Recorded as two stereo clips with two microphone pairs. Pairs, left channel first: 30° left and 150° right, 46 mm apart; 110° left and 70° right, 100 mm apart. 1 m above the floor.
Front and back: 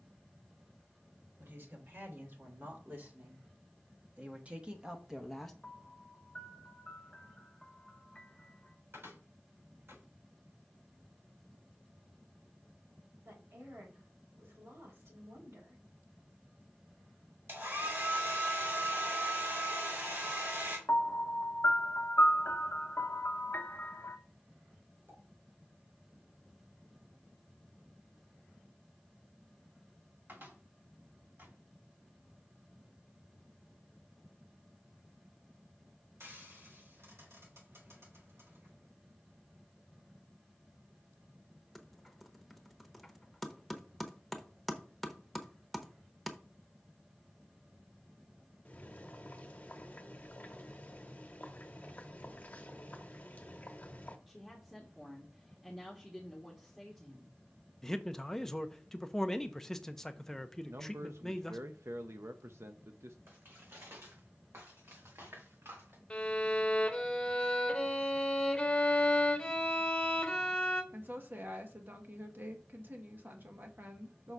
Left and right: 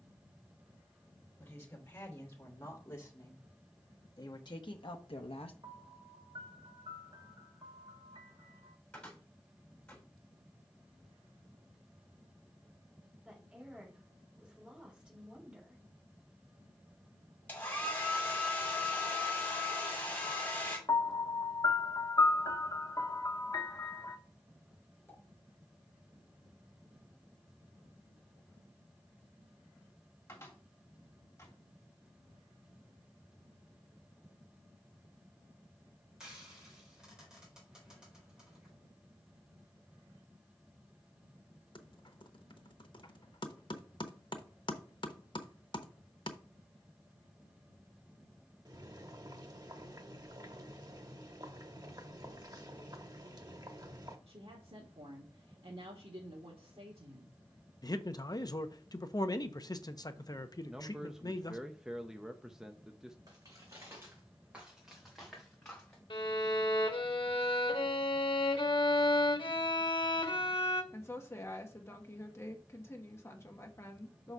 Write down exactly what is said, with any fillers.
But his companions were not listening. They were taking up their last But Aaron was lost in wonder. Sent for him, and now she didn't know what to say to him. Hypnotize or to perform any persistent psychotherapeutic Numbers treatment may thus very fairly represent the distance. And so say I, said Don Quixote. Continue, Sancho, my friend. The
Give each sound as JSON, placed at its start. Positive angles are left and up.
{"t": 1.4, "sound": "a woman speaking", "azimuth_deg": 180, "distance_m": 3.0}
{"t": 5.6, "sound": "a piano", "azimuth_deg": -40, "distance_m": 0.8}
{"t": 8.9, "sound": "a cupboard door", "azimuth_deg": -170, "distance_m": 4.0}
{"t": 13.2, "sound": "a woman speaking", "azimuth_deg": -150, "distance_m": 3.5}
{"t": 17.5, "sound": "a hair dryer", "azimuth_deg": 180, "distance_m": 2.5}
{"t": 20.9, "sound": "a piano", "azimuth_deg": 60, "distance_m": 0.7}
{"t": 25.1, "sound": "a pop", "azimuth_deg": 180, "distance_m": 4.0}
{"t": 30.3, "sound": "a cupboard door", "azimuth_deg": 175, "distance_m": 3.0}
{"t": 36.2, "sound": "frying", "azimuth_deg": -155, "distance_m": 4.0}
{"t": 41.8, "sound": "typing on a keyboard", "azimuth_deg": 120, "distance_m": 0.9}
{"t": 48.6, "sound": "boiling", "azimuth_deg": -25, "distance_m": 0.9}
{"t": 54.3, "sound": "a woman speaking", "azimuth_deg": -60, "distance_m": 1.5}
{"t": 57.8, "sound": "a man speaking", "azimuth_deg": 110, "distance_m": 0.7}
{"t": 60.7, "sound": "a man speaking", "azimuth_deg": -155, "distance_m": 0.6}
{"t": 63.3, "sound": "footsteps", "azimuth_deg": -115, "distance_m": 3.0}
{"t": 66.1, "sound": "a violin", "azimuth_deg": 100, "distance_m": 1.0}
{"t": 70.9, "sound": "a woman speaking", "azimuth_deg": 175, "distance_m": 1.4}